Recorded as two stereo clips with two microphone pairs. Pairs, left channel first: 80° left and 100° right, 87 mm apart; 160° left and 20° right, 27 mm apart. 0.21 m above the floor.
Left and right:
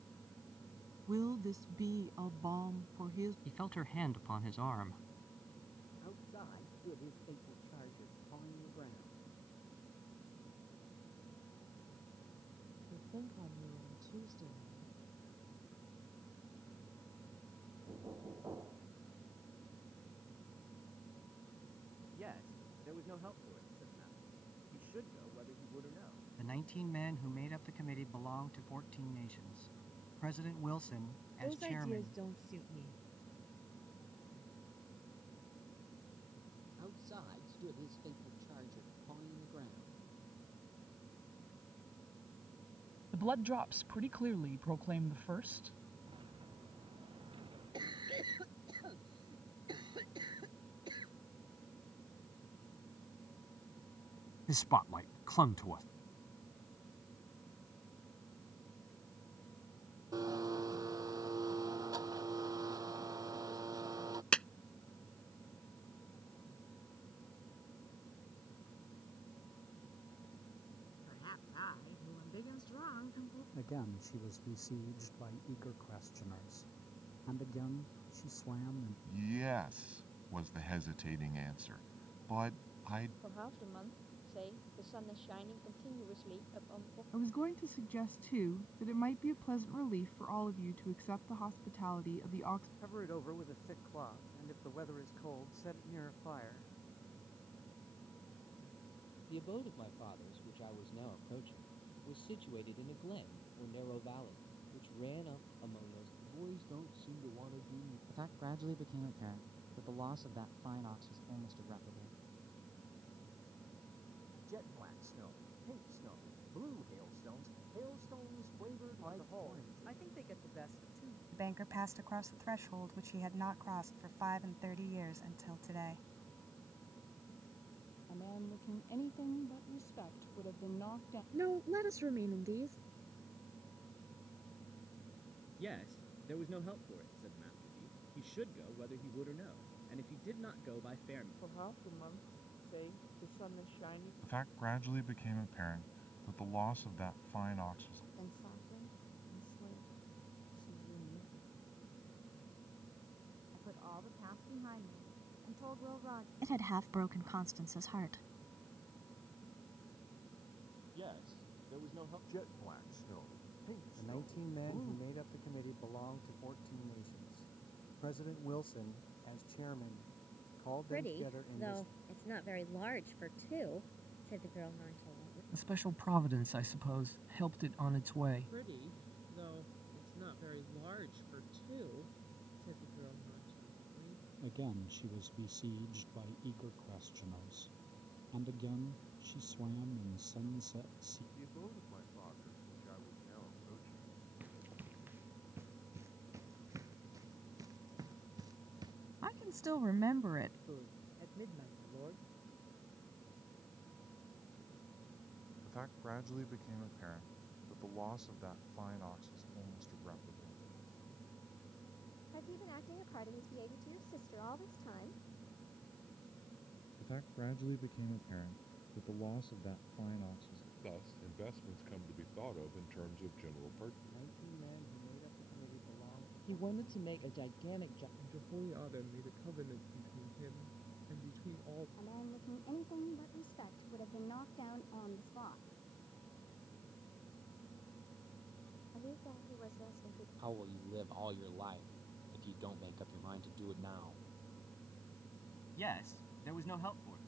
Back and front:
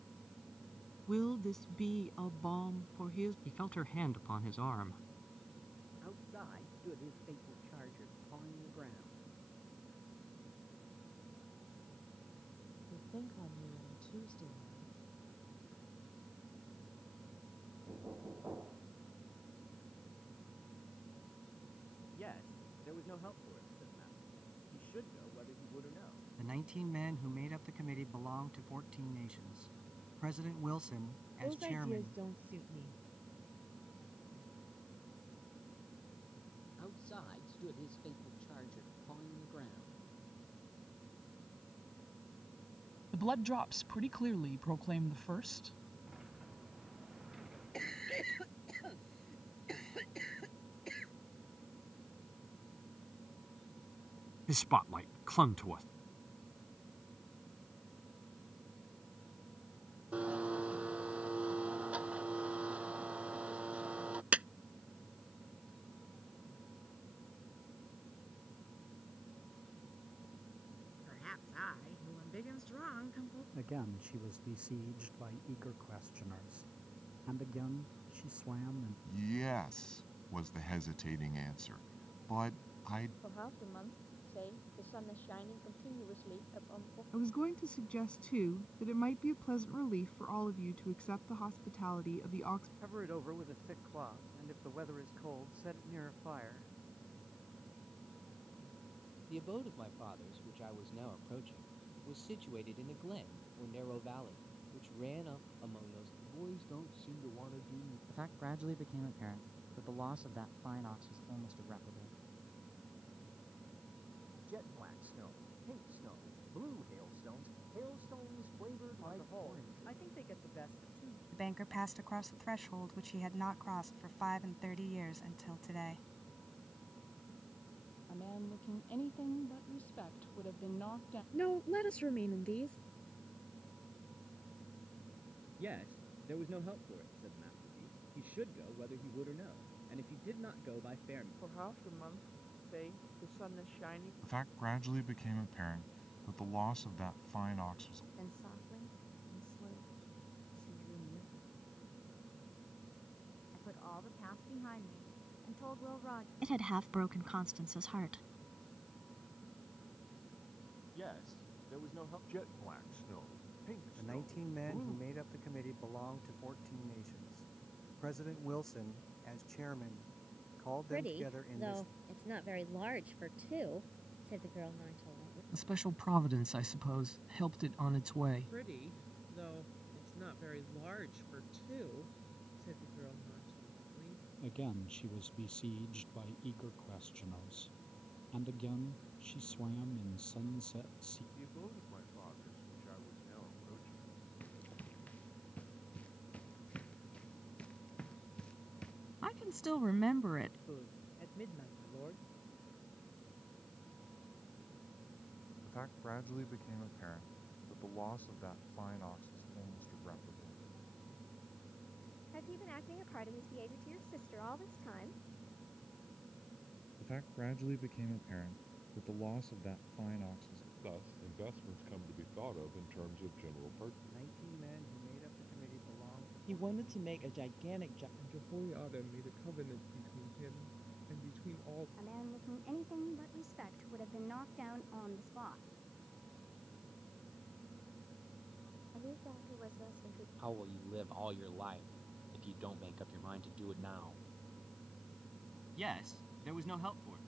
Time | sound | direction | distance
1.1 | a woman speaking | 125° right | ?
3.5 | a man speaking | 150° left | ?
6.0 | a man speaking | 55° left | ?
12.9 | a woman speaking | 150° right | ?
17.9 | knocking | 45° right | ?
22.2 | a man speaking | 175° right | ?
26.4 | a man speaking | 10° left | ?
31.4 | a woman speaking | 15° right | ?
36.8 | a man speaking | 145° right | ?
43.1 | a woman speaking | 135° right | ?
46.1 | a sliding door | 95° right | ?
47.7 | a cough | 125° right | ?
54.5 | a man speaking | 80° left | ?
60.1 | a blender | 55° right | ?
64.3 | a clap | straight ahead | ?
71.1 | a woman speaking | 90° left | ?
73.5 | a man speaking | 30° left | ?
79.0 | a man speaking | 165° right | ?
83.2 | a woman speaking | 175° left | ?
87.1 | a woman speaking | 140° left | ?
92.8 | a man speaking | 25° left | ?
99.3 | a man speaking | 70° left | ?
106.2 | a man speaking | 135° right | ?
108.1 | a man speaking | 65° right | ?
114.5 | a man speaking | 45° right | ?
119.0 | a man speaking | 165° left | ?
121.3 | a woman speaking | 115° right | ?
128.1 | a woman speaking | 135° left | ?
131.3 | a woman speaking | 155° right | ?
135.6 | a man speaking | 15° right | ?
141.4 | a woman speaking | 80° left | ?
144.2 | a man speaking | 115° left | ?
148.2 | a woman speaking | 105° left | ?
153.5 | a woman speaking | 145° right | ?
156.4 | a woman speaking | 65° right | ?
160.9 | a man speaking | 115° right | ?
162.3 | a man speaking | 115° left | ?
164.0 | a man speaking | 85° left | ?
170.9 | a woman speaking | 10° left | ?
175.5 | a man speaking | 50° right | ?
178.5 | a woman speaking | 90° right | ?
184.4 | a man speaking | 140° right | ?
191.3 | a man speaking | 140° left | ?
194.4 | running footsteps | 175° right | ?
199.2 | a woman speaking | 90° right | ?
200.7 | a man speaking | 150° right | ?
205.7 | a man speaking | 175° left | ?
212.3 | a woman speaking | 115° left | ?
217.0 | a man speaking | 95° left | ?
220.8 | a man speaking | 5° right | ?
224.0 | a man speaking | 65° left | ?
226.5 | a woman speaking | 60° left | ?
228.2 | a woman speaking | 55° right | ?
232.0 | a woman speaking | 60° left | ?
238.9 | a woman speaking | 20° left | ?
240.4 | a man speaking | 65° right | ?
245.8 | a man speaking | 40° left | ?